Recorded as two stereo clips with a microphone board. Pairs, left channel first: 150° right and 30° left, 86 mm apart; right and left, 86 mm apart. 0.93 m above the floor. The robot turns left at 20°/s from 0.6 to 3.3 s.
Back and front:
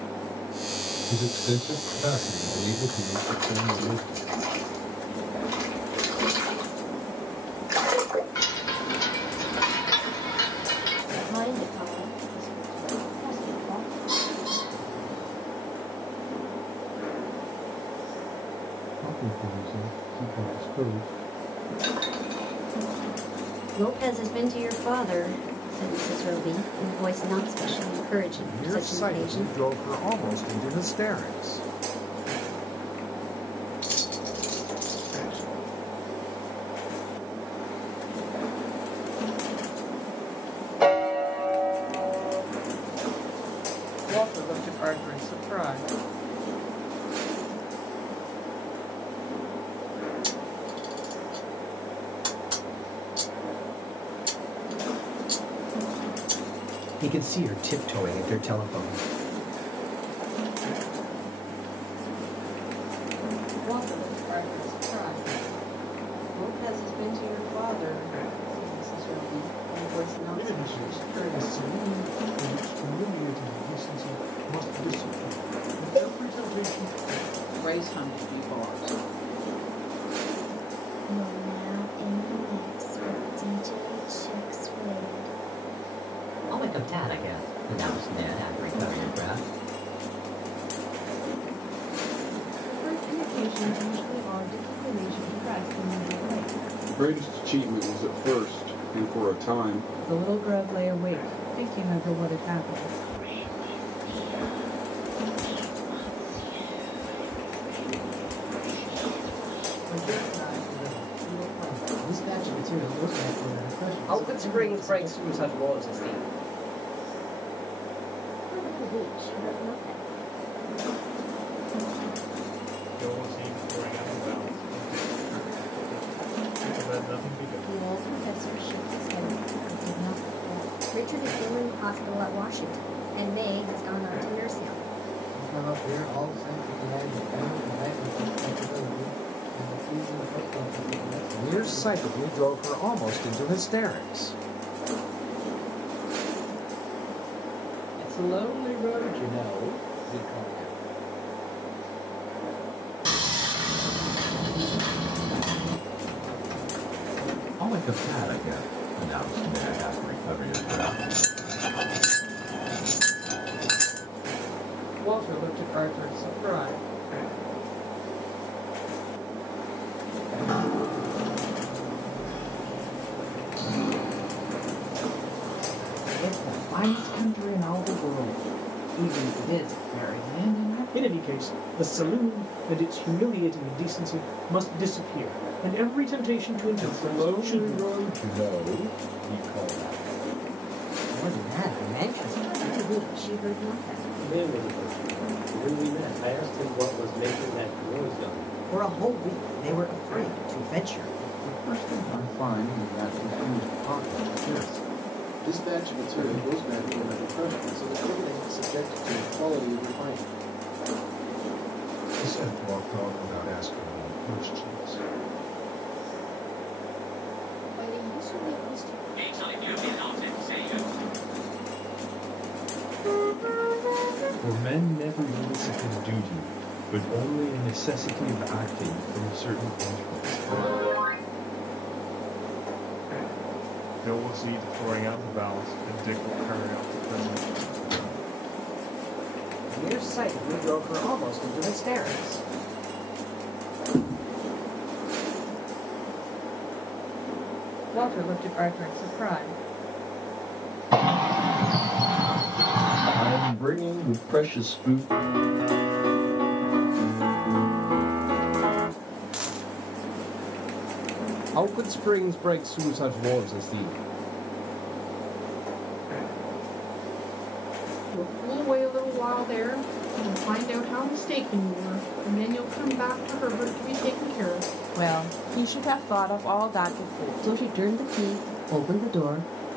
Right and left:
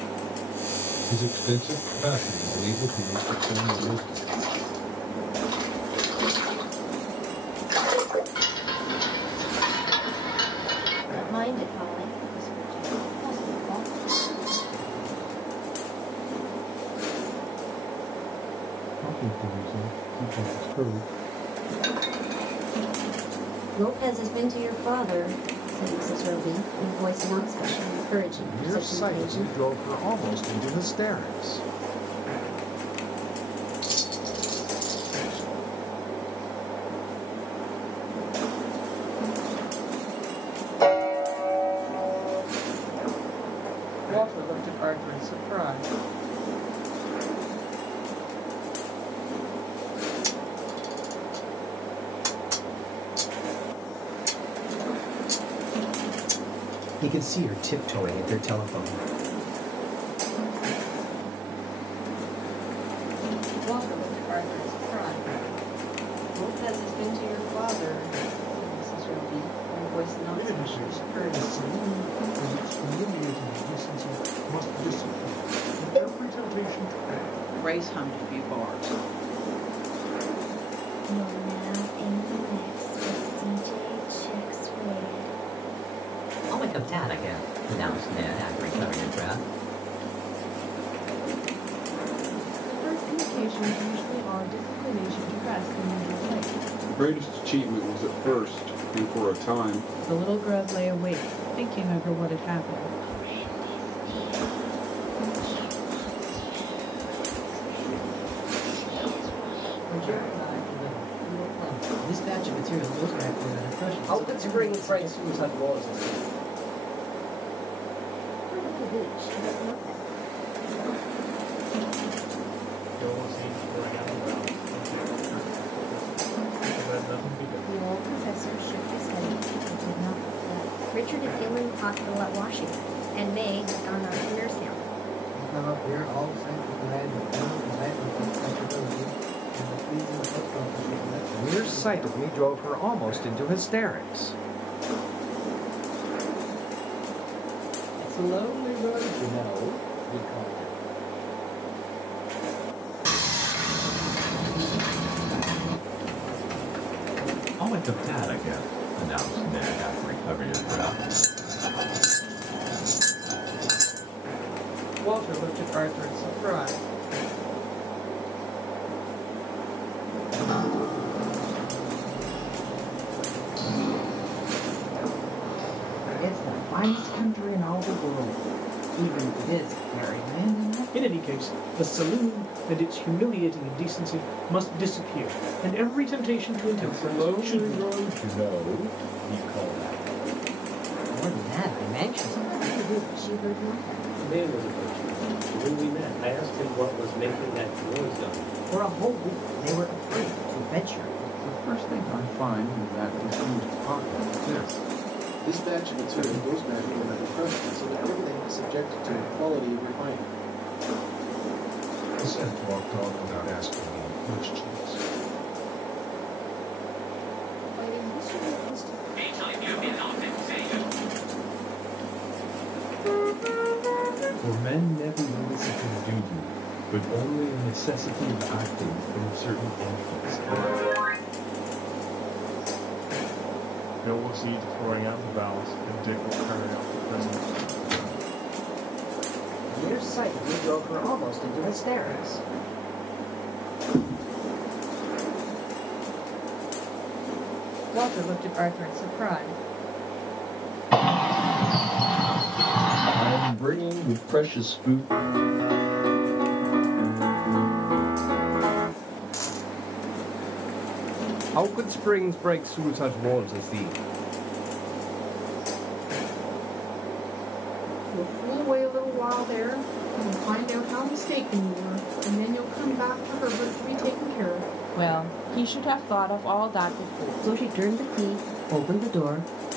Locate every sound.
1.1 s a man speaking: 40° left, 2 m; by 4.2 s 5° right, 2 m
3.1 s a splash: 75° left, 1.1 m
8.3 s a chime: 110° right, 1.0 m
11.1 s a woman speaking: 15° right, 1.9 m
14.1 s a bird: 35° left, 1.2 m
19.0 s a man speaking: 35° left, 0.5 m
21.8 s dishes clattering: 45° left, 1.2 m
23.8 s a woman speaking: 125° left, 1.0 m
28.5 s a man speaking: 105° right, 0.5 m
33.8 s keys jangling: 80° right, 1.1 m
40.8 s a piano: 50° right, 1.5 m
44.1 s a woman speaking: 125° left, 0.7 m
50.2 s a camera shutter: 35° left, 1.1 m
57.0 s a man speaking: 80° left, 1.0 m
63.6 s a woman speaking: 15° right, 2 m
66.3 s a woman speaking: 15° right, 1.8 m
70.4 s a man speaking: 125° right, 0.9 m
76.0 s a cowbell: 80° left, 1.3 m
77.6 s a woman speaking: 170° right, 0.9 m
81.1 s a woman speaking: 20° right, 0.8 m
86.5 s a man speaking: 10° right, 1.8 m
92.7 s a woman speaking: 5° left, 0.7 m
96.9 s a man speaking: 10° right, 1.4 m
100.0 s a woman speaking: 10° right, 0.7 m
103.0 s whispering: 80° left, 1.1 m
109.9 s a man speaking: 90° right, 1.5 m
112.0 s a man speaking: 5° right, 0.9 m
114.1 s a man speaking: 60° right, 1.5 m
118.5 s a woman speaking: 145° left, 1.1 m
123.0 s a man speaking: 95° left, 1.0 m
127.7 s a woman speaking: 140° right, 0.7 m
130.9 s a woman speaking: 20° right, 0.8 m
135.3 s a man speaking: 15° left, 1.3 m
141.3 s a man speaking: 160° right, 0.6 m
148.0 s a man speaking: 90° right, 0.9 m
153.1 s sawing: 30° left, 1.6 m
155.9 s typing on a keyboard: straight ahead, 1.6 m
157.6 s a man speaking: 5° left, 1.2 m
160.5 s cutlery clinking: 130° left, 0.5 m
165.0 s a woman speaking: 10° left, 1.5 m
170.3 s dripping: 90° right, 1.7 m
176.2 s a woman speaking: 125° right, 0.8 m
180.9 s a man speaking: 10° right, 1.5 m
186.8 s a man speaking: 45° left, 0.9 m
191.1 s a man speaking: 20° left, 0.8 m
192.4 s a woman speaking: 55° right, 0.9 m
194.2 s a man speaking: 15° right, 1.7 m
198.7 s a man speaking: 125° left, 0.8 m
201.4 s a man speaking: straight behind, 0.9 m
205.4 s a man speaking: 60° left, 1.2 m
212.2 s a man speaking: 5° right, 2.0 m
217.8 s a woman speaking: 55° left, 1.6 m
219.2 s whispering: 15° left, 1.2 m
223.0 s a flute: 15° right, 1.1 m
224.4 s a man speaking: 50° right, 0.7 m
230.5 s a piano: 25° left, 0.8 m
234.0 s a man speaking: 70° left, 0.8 m
237.6 s a microwave: 175° right, 1.0 m
239.7 s a man speaking: 55° right, 1.1 m
243.9 s a thud: 120° left, 1.0 m
247.9 s a woman speaking: 155° left, 0.7 m
250.9 s a bird: 10° right, 2 m
253.2 s a man speaking: 90° right, 1.9 m
255.1 s a piano: 55° left, 1.1 m
259.3 s a dropped coin: 50° right, 0.6 m
261.6 s a man speaking: 20° left, 0.6 m
268.1 s a woman speaking: 135° left, 1.0 m
275.0 s a woman speaking: 110° right, 0.5 m
277.4 s a woman speaking: 35° left, 0.6 m